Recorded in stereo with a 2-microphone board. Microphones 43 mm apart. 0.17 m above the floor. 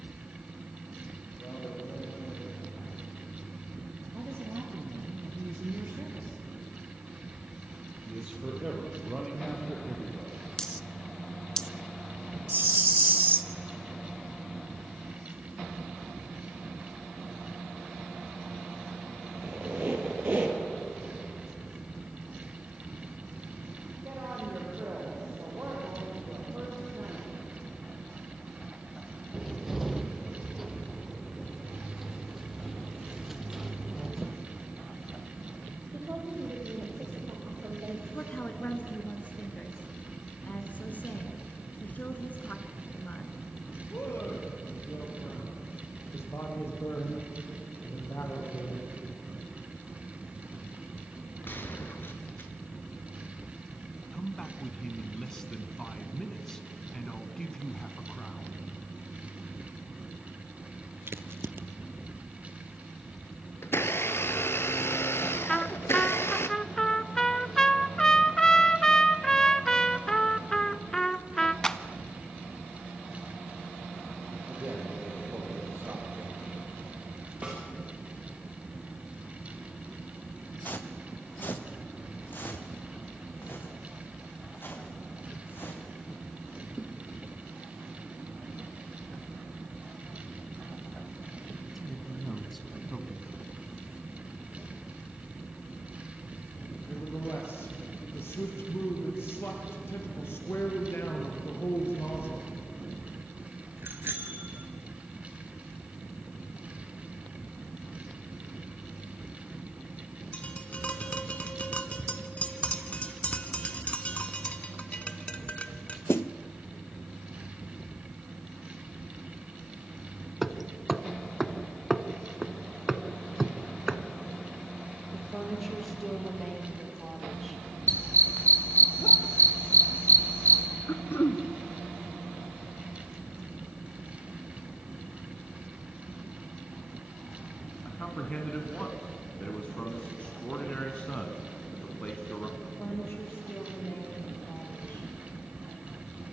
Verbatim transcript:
How does it happen when he's in your service? He is forever running after everybody. Look how it runs through one's fingers. As so saying, he filled his pocket with the mud. His body is burned, and the barrel came. Come back with him in less than five minutes, and I'll give you half a crown. Nevertheless, the swift move had slapped the tentacle squarely down into the hole's nozzle. Furniture still remained in the cottage. I comprehended at once that it was from this extraordinary sun that the place derived. Furniture still remained in the cottage.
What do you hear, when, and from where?
1.4 s a man speaking: 60° left (ahead or behind), 8.5 m
4.1 s a woman speaking: 70° right (ahead or behind), 4 m
8.1 s a man speaking: 20° right (ahead or behind), 4.5 m
10.6 s a dropped coin: 20° left (ahead or behind), 0.6 m
12.5 s a rattle: 50° right (ahead or behind), 0.7 m
19.4 s a squeak: 40° right (ahead or behind), 3 m
24.0 s a woman speaking: 60° right (ahead or behind), 6 m
29.3 s a cupboard door: 5° right (ahead or behind), 1.6 m
35.9 s a woman speaking: 65° right (ahead or behind), 5.5 m
38.1 s a woman speaking: 40° left (ahead or behind), 2 m
43.9 s a man speaking: 70° left (ahead or behind), 4.5 m
46.1 s a man speaking: 80° left, 6.5 m
51.5 s a gunshot: 55° left (ahead or behind), 1.6 m
54.1 s a man speaking: 15° left (ahead or behind), 1.6 m
61.1 s a crack: 70° right (ahead or behind), 0.8 m
63.6 s a blender: 70° left (ahead or behind), 0.8 m
65.5 s a trumpet: 15° left (ahead or behind), 0.8 m
71.6 s a clap: 15° left (ahead or behind), 0.9 m
74.5 s a man speaking: 70° right (ahead or behind), 6.5 m
77.4 s a snare drum: 30° right (ahead or behind), 8 m
80.7 s footsteps: 45° left (ahead or behind), 1.4 m; by 85.8 s 55° left (ahead or behind), 5 m
86.8 s a thud: centre (ahead or behind), 2 m
91.7 s a man speaking: centre (ahead or behind), 1.7 m
96.9 s a man speaking: 70° left (ahead or behind), 3.5 m
102.1 s a whoosh: 5° left (ahead or behind), 6 m
103.8 s a bicycle bell: 55° right (ahead or behind), 2 m
110.3 s tapping: 35° left (ahead or behind), 1.5 m
116.1 s a snare drum: 70° left (ahead or behind), 0.7 m
120.4 s hammering: 5° right (ahead or behind), 0.9 m
125.1 s a woman speaking: 5° right (ahead or behind), 4.5 m
127.9 s a dog barking: 50° left (ahead or behind), 2.5 m
130.9 s throat clearing: 65° left (ahead or behind), 1.7 m
137.8 s a man speaking: 30° left (ahead or behind), 1.8 m
142.6 s a woman speaking: 60° left (ahead or behind), 5.5 m